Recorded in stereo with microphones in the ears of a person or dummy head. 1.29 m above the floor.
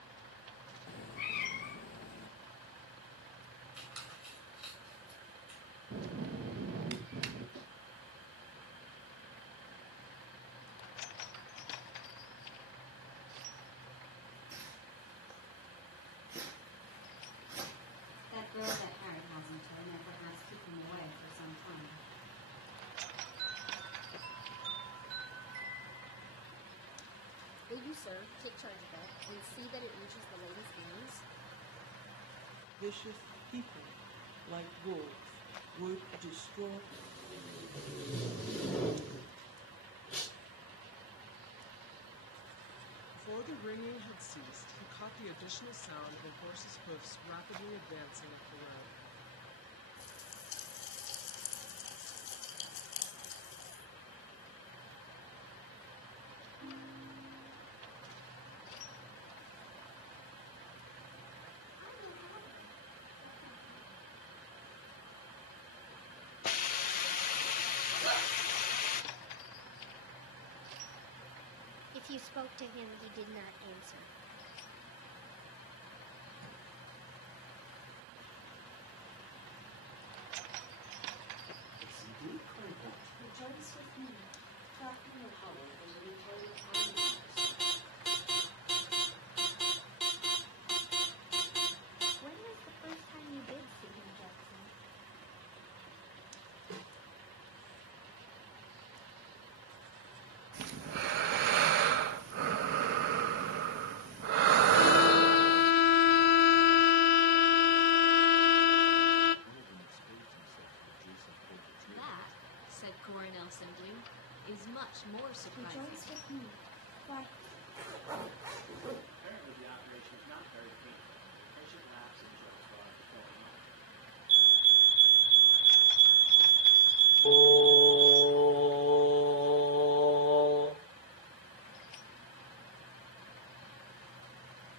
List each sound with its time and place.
0.9 s a cat meowing: 35° left (ahead or behind), 0.5 m
3.8 s a squeak: 5° right (ahead or behind), 4.5 m
5.9 s a bell: 55° right (ahead or behind), 1.6 m
7.5 s a snare drum: 80° right, 6.5 m
14.5 s a whoosh: 15° right (ahead or behind), 3 m
18.3 s a woman speaking: 80° left, 3 m
23.0 s a chime: 60° right (ahead or behind), 5 m
27.7 s a woman speaking: 15° left (ahead or behind), 0.8 m
32.8 s a woman speaking: 40° right (ahead or behind), 1.4 m
36.9 s tape being pulled: 10° left (ahead or behind), 6.5 m
43.1 s a woman speaking: 60° left (ahead or behind), 0.8 m
50.0 s a pop: 65° left (ahead or behind), 1.5 m
56.6 s a ringtone: 45° right (ahead or behind), 3 m
61.8 s a woman speaking: 80° left, 3.5 m
66.5 s a hiss: 45° left (ahead or behind), 0.8 m
68.0 s a shout: 65° right (ahead or behind), 4.5 m
71.9 s a woman speaking: 70° right (ahead or behind), 0.7 m
76.4 s a drawer: 80° right, 7 m
81.8 s a man speaking: 30° right (ahead or behind), 3.5 m
83.2 s a woman speaking: 15° left (ahead or behind), 4 m
85.0 s a woman speaking: 30° left (ahead or behind), 5.5 m
86.7 s an alarm: centre (ahead or behind), 7 m
92.2 s a woman speaking: 5° left (ahead or behind), 1.6 m
96.7 s a snare drum: 70° right (ahead or behind), 5 m
100.5 s breathing: 55° right (ahead or behind), 0.9 m
104.7 s a violin: 50° left (ahead or behind), 0.8 m
109.5 s a man speaking: 70° left (ahead or behind), 1.2 m
111.9 s a woman speaking: 70° left (ahead or behind), 1.2 m
115.6 s a woman speaking: 25° left (ahead or behind), 2 m
117.4 s a zipper: 15° right (ahead or behind), 2.5 m
119.1 s a man speaking: 80° right, 2 m
124.3 s a fire alarm: 35° right (ahead or behind), 1.1 m
127.2 s singing: 45° left (ahead or behind), 2 m